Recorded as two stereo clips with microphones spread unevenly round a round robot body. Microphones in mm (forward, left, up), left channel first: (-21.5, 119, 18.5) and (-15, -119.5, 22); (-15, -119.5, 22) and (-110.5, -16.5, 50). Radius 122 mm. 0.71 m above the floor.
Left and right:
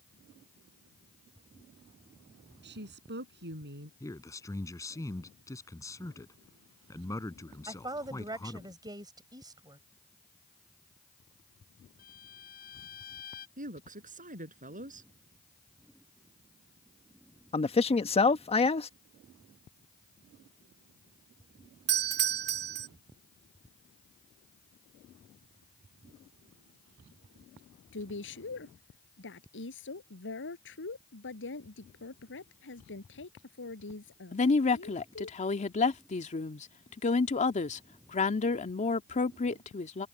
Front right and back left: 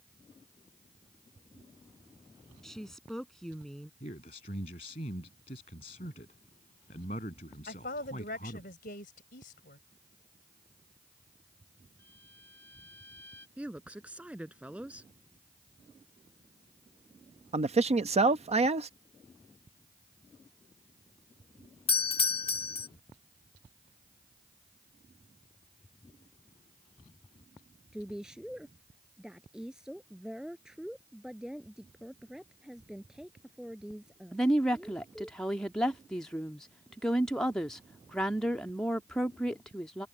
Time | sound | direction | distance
2.6 | a woman speaking | 135° right | ?
4.0 | a man speaking | 15° left | ?
7.7 | a woman speaking | 15° right | ?
12.0 | a violin | 35° left | ?
13.6 | a woman speaking | 145° right | ?
17.5 | a man speaking | 135° left | ?
21.9 | a doorbell | 55° right | ?
27.9 | a woman speaking | 45° left | ?
34.3 | a woman speaking | 35° left | ?